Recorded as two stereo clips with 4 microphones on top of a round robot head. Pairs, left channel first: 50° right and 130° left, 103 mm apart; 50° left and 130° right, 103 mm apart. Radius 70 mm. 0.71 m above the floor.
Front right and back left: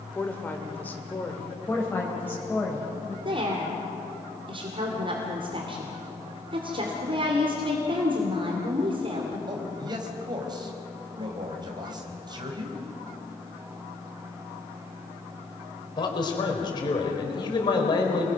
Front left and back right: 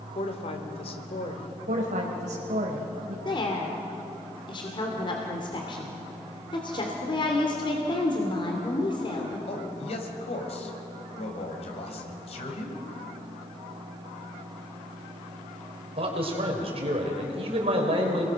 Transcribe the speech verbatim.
Fortified with this authority. Fortified with this authority. There. And she held one up for inspection. That's just the way I used to make bands in mine when we sailed before. Oh, yes, of course. What more would your license serve you? Thoughtless friends jeering, and even my landlady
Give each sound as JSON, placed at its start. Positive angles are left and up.
{"t": 0.1, "sound": "a woman speaking", "azimuth_deg": 25, "distance_m": 2.5}
{"t": 1.7, "sound": "a woman speaking", "azimuth_deg": -125, "distance_m": 3.0}
{"t": 3.2, "sound": "a woman speaking", "azimuth_deg": 90, "distance_m": 2.5}
{"t": 9.5, "sound": "a man speaking", "azimuth_deg": 80, "distance_m": 3.5}
{"t": 16.0, "sound": "a man speaking", "azimuth_deg": -100, "distance_m": 4.0}